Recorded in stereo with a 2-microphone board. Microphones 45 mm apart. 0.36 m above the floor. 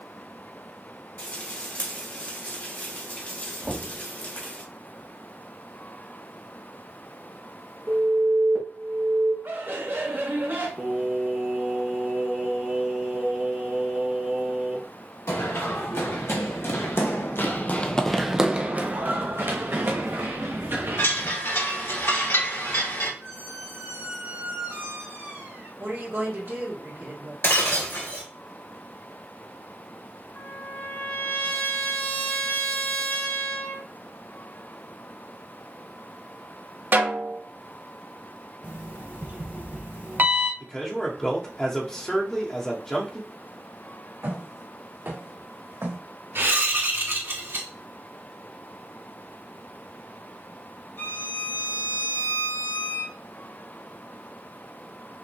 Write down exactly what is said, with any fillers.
What are you going to do? Repeated Hook. Because you are built as absurdly as a jumpy...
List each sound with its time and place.
1.2 s frying: 40° left (ahead or behind), 1.5 m
3.6 s knocking: 50° right (ahead or behind), 2 m
7.9 s an alarm: 55° right (ahead or behind), 1.5 m
9.4 s laughter: 55° right (ahead or behind), 1.4 m
10.8 s singing: 20° right (ahead or behind), 1.0 m
15.3 s running footsteps: 80° left, 2.5 m; by 21.4 s 70° right (ahead or behind), 2.5 m
21.0 s a chime: 70° left (ahead or behind), 2.5 m
23.2 s a squeak: 75° right (ahead or behind), 2.5 m
25.8 s a woman speaking: 50° right (ahead or behind), 1.8 m
27.4 s breaking glass: 70° left (ahead or behind), 3 m
30.4 s a trumpet: 45° left (ahead or behind), 1.9 m
36.9 s a snare drum: 50° right (ahead or behind), 2.5 m
38.6 s an alarm clock: 45° right (ahead or behind), 1.0 m
40.6 s a man speaking: 15° left (ahead or behind), 1.1 m
44.2 s footsteps: 60° right (ahead or behind), 2.5 m; by 46.0 s 85° right, 2.5 m
46.4 s a whoosh: 65° right (ahead or behind), 2.5 m
51.0 s a violin: 60° left (ahead or behind), 2.5 m